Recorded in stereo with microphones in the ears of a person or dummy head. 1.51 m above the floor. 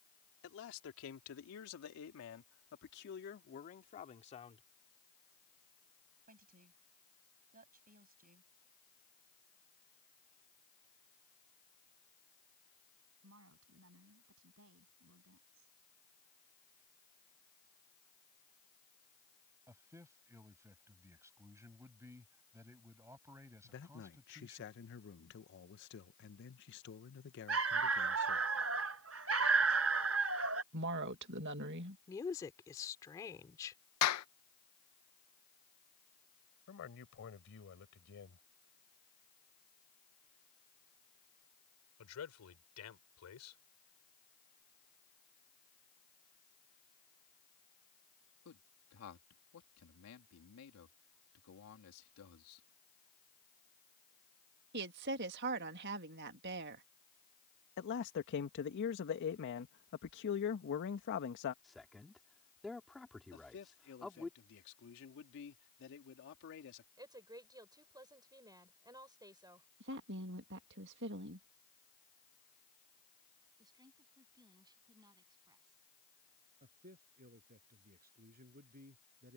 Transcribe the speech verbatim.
At last there came to the ears of the ape-man a peculiar, whirring, throbbing sound. twenty-two. Dutch veal stew. Tomorrow to lemon, but today we'll dance. A fifth ill effect of the exclusion would be that it would operate as a That night she sat in her room till all was still, and then she stole into the garret and began sewing. Tomorrow to the nunnery. Music is strange. From our new point of view, I look again. A dreadfully damp place. Good God, what can a man be made of to go on as he does? He had set his heart on having that bear. At last there came to the ears of the ape-man a peculiar, whirring, throbbing sound. Second, there are property the rights. The fifth ill of effect of the exclusion would be that it would operate as a... It's a great deal too pleasant to be mad, and I'll stay so. The fat man went back to his fiddling. The strength of her feeling she could not express. A fifth ill effect of the exclusion would be that it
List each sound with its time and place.
0.4 s a man speaking: 65° left (ahead or behind); by 4.7 s 30° left (ahead or behind)
6.3 s a woman speaking: 45° right (ahead or behind)
13.2 s a woman speaking: 80° right
19.7 s a man speaking: 15° right (ahead or behind)
23.6 s a man speaking: 55° left (ahead or behind)
27.5 s a dog barking: 80° right
30.7 s a woman speaking: 65° right (ahead or behind)
32.1 s a woman speaking: 20° left (ahead or behind)
34.0 s a clap: 85° left
36.7 s a man speaking: 60° left (ahead or behind)
42.0 s a man speaking: 90° left
48.5 s a man speaking: 85° left
54.7 s a woman speaking: 65° right (ahead or behind)
57.8 s a man speaking: 60° left (ahead or behind)
61.6 s a man speaking: centre (ahead or behind)
63.3 s a man speaking: 65° left (ahead or behind)
67.0 s a woman speaking: 20° right (ahead or behind)
69.8 s a woman speaking: 65° right (ahead or behind)
73.6 s a woman speaking: 25° right (ahead or behind)
76.6 s a man speaking: 50° right (ahead or behind)